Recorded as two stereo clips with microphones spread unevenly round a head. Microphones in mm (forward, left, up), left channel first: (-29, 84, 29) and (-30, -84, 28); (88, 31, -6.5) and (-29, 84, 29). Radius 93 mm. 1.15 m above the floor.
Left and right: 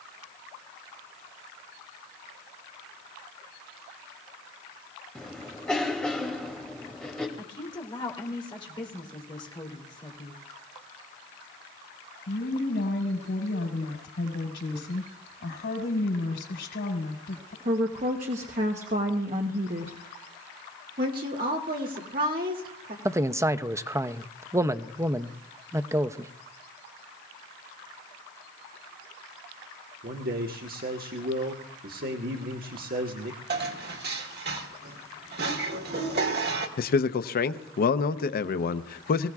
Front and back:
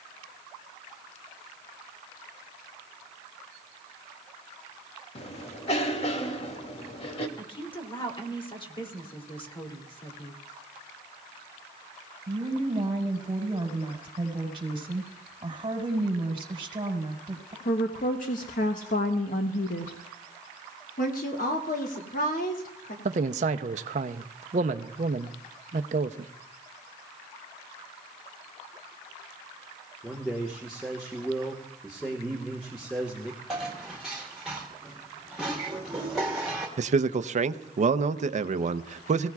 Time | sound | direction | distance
5.2 | a cough | 5° left | 2.5 m
7.4 | a woman speaking | 25° left | 3 m
12.3 | a woman speaking | 105° left | 4.5 m
17.6 | a woman speaking | 40° right | 1.0 m
21.0 | a woman speaking | 45° right | 2.5 m
23.1 | a man speaking | 160° right | 0.6 m
30.0 | a man speaking | 100° right | 1.2 m
33.5 | dishes clattering | 115° right | 1.4 m
36.8 | a man speaking | 125° left | 0.7 m